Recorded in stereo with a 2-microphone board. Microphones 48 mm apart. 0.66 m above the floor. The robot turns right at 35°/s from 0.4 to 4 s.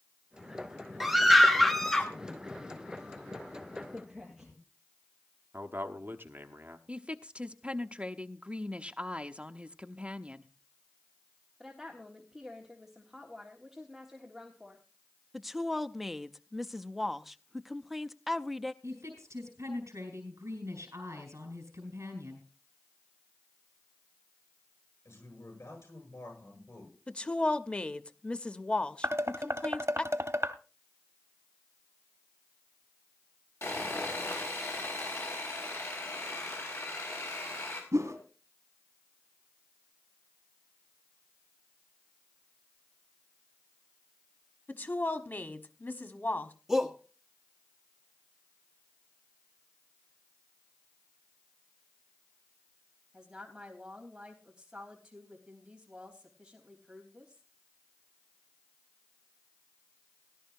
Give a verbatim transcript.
How about religion, Amriat? He fixed his penetrating, greenish eyes on his companion. But at that moment, Peter entered with some hot water, which his master had rung for. The two old maids, Missus Walsh, who complains every day. He fixed his penetrating, greenish eyes on his companion. As we were about to embark on boat. The two old maids, Missus Walsh, who complains. The two old maids, Missus Walsh. Oh! Has not my long life of solitude within these walls sufficiently proved this?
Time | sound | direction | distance
1.0 | a scream | 5° right (ahead or behind) | 1.1 m
3.7 | a crack | 15° right (ahead or behind) | 6 m
5.5 | a man speaking | 45° right (ahead or behind) | 1.2 m
6.9 | a woman speaking | 20° right (ahead or behind) | 0.6 m
11.6 | a woman speaking | 5° right (ahead or behind) | 1.5 m
15.3 | a woman speaking | centre (ahead or behind) | 0.5 m
18.8 | a woman speaking | 75° right (ahead or behind) | 4.5 m
25.1 | a man speaking | 85° left | 8.5 m
27.1 | a woman speaking | 25° left (ahead or behind) | 0.7 m
29.0 | dishes clattering | 65° right (ahead or behind) | 0.9 m
33.6 | sawing | 65° left (ahead or behind) | 4.5 m
37.9 | a whoosh | 80° right | 2.5 m
44.7 | a woman speaking | 45° left (ahead or behind) | 1.3 m
46.7 | a shout | 5° right (ahead or behind) | 1.1 m
53.1 | a woman speaking | 15° right (ahead or behind) | 3.5 m